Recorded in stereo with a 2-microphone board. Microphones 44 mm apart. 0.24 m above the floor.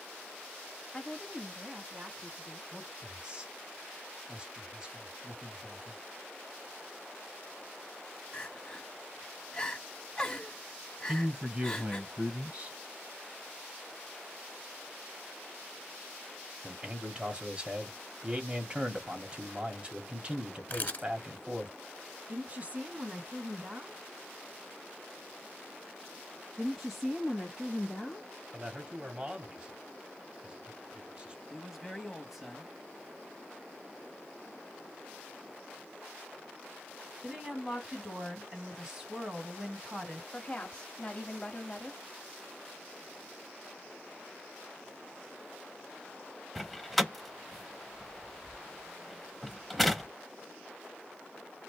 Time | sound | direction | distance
0.9 | a woman speaking | 20° left (ahead or behind) | 1.1 m
2.7 | a man speaking | 15° right (ahead or behind) | 1.8 m
8.3 | crying | 15° left (ahead or behind) | 1.0 m
11.1 | a man speaking | 30° right (ahead or behind) | 1.2 m
16.6 | a man speaking | 25° right (ahead or behind) | 1.2 m
20.7 | a camera shutter | 35° left (ahead or behind) | 0.8 m
22.3 | a woman speaking | 30° right (ahead or behind) | 3 m
26.6 | a woman speaking | centre (ahead or behind) | 1.6 m
28.5 | a man speaking | 25° right (ahead or behind) | 1.0 m
31.5 | a man speaking | centre (ahead or behind) | 1.3 m
37.2 | a woman speaking | 10° right (ahead or behind) | 2 m
40.3 | a woman speaking | 25° left (ahead or behind) | 1.0 m
46.5 | a door slam | centre (ahead or behind) | 0.6 m